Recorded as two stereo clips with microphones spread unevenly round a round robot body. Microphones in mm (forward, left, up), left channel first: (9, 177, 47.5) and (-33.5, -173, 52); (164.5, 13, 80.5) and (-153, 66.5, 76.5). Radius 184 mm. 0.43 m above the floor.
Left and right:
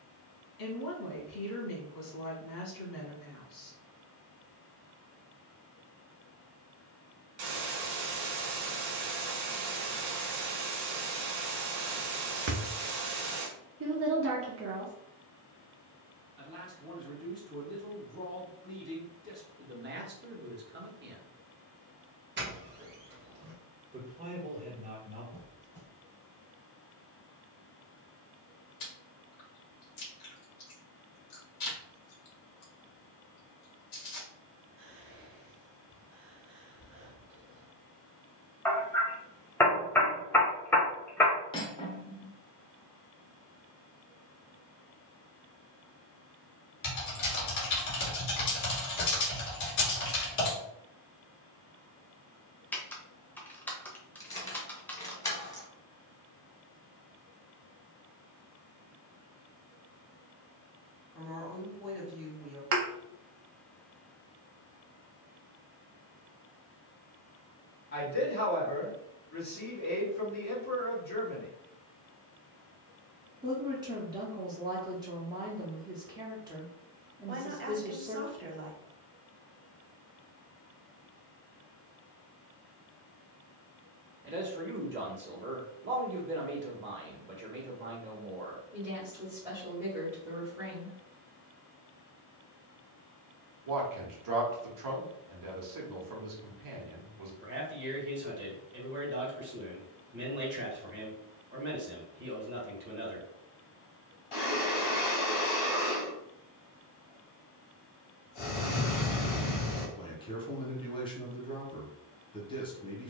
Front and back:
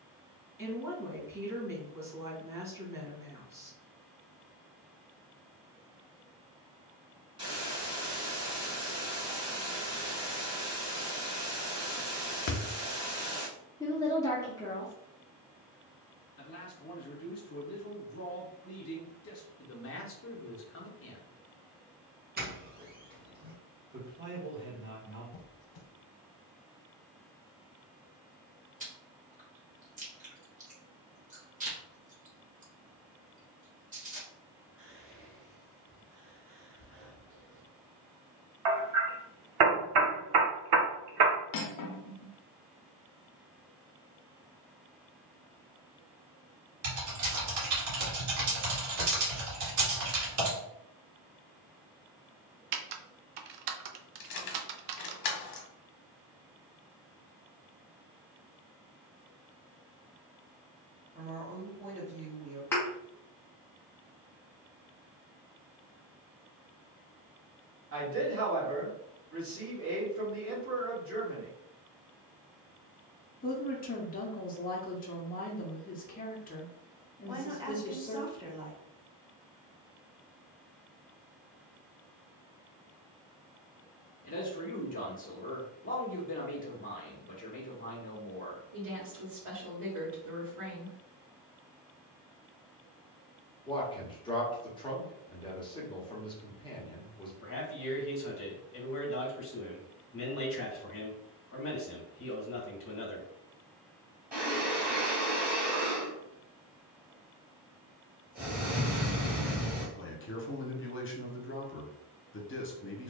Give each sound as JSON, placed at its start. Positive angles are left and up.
{"t": 0.6, "sound": "a woman speaking", "azimuth_deg": 90, "distance_m": 1.7}
{"t": 7.4, "sound": "a hiss", "azimuth_deg": -110, "distance_m": 1.2}
{"t": 12.5, "sound": "a thud", "azimuth_deg": -45, "distance_m": 0.7}
{"t": 13.8, "sound": "a woman speaking", "azimuth_deg": -85, "distance_m": 0.8}
{"t": 16.4, "sound": "a man speaking", "azimuth_deg": -5, "distance_m": 1.5}
{"t": 19.6, "sound": "a man speaking", "azimuth_deg": -45, "distance_m": 1.0}
{"t": 22.4, "sound": "a doorbell", "azimuth_deg": -145, "distance_m": 1.6}
{"t": 23.9, "sound": "a man speaking", "azimuth_deg": -160, "distance_m": 1.5}
{"t": 25.3, "sound": "a squeak", "azimuth_deg": 0, "distance_m": 0.8}
{"t": 28.8, "sound": "chewing", "azimuth_deg": 105, "distance_m": 1.7}
{"t": 34.8, "sound": "whispering", "azimuth_deg": -145, "distance_m": 1.7}
{"t": 38.6, "sound": "hammering", "azimuth_deg": 165, "distance_m": 1.1}
{"t": 41.5, "sound": "cutlery clinking", "azimuth_deg": 10, "distance_m": 0.7}
{"t": 46.8, "sound": "typing on a keyboard", "azimuth_deg": 130, "distance_m": 1.8}
{"t": 52.7, "sound": "typing on a keyboard", "azimuth_deg": 170, "distance_m": 0.6}
{"t": 54.2, "sound": "keys jangling", "azimuth_deg": 5, "distance_m": 0.9}
{"t": 61.1, "sound": "a woman speaking", "azimuth_deg": 175, "distance_m": 1.3}
{"t": 62.7, "sound": "a thud", "azimuth_deg": -95, "distance_m": 1.0}
{"t": 67.9, "sound": "a man speaking", "azimuth_deg": 140, "distance_m": 2.0}
{"t": 73.4, "sound": "a woman speaking", "azimuth_deg": -30, "distance_m": 0.8}
{"t": 77.3, "sound": "a woman speaking", "azimuth_deg": -125, "distance_m": 1.2}
{"t": 84.2, "sound": "a man speaking", "azimuth_deg": -60, "distance_m": 1.5}
{"t": 88.7, "sound": "a woman speaking", "azimuth_deg": 180, "distance_m": 1.7}
{"t": 93.7, "sound": "a man speaking", "azimuth_deg": -85, "distance_m": 1.2}
{"t": 97.4, "sound": "a man speaking", "azimuth_deg": -45, "distance_m": 1.7}
{"t": 104.3, "sound": "breathing", "azimuth_deg": 105, "distance_m": 2.0}
{"t": 110.0, "sound": "a man speaking", "azimuth_deg": 15, "distance_m": 1.1}